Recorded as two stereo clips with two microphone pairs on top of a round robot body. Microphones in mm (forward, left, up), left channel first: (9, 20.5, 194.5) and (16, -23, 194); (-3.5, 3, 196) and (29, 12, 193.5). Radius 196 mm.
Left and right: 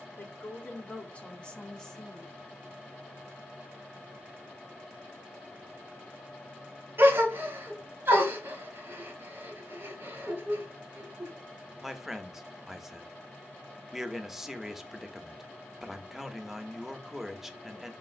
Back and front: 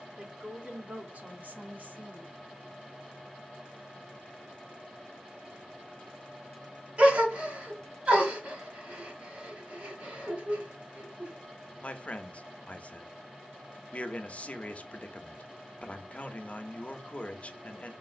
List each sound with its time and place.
0.2 s a woman speaking: 65° left, 1.8 m; by 2.3 s 10° left, 1.5 m
7.0 s a gasp: 40° right, 0.8 m
11.8 s a man speaking: 155° right, 0.9 m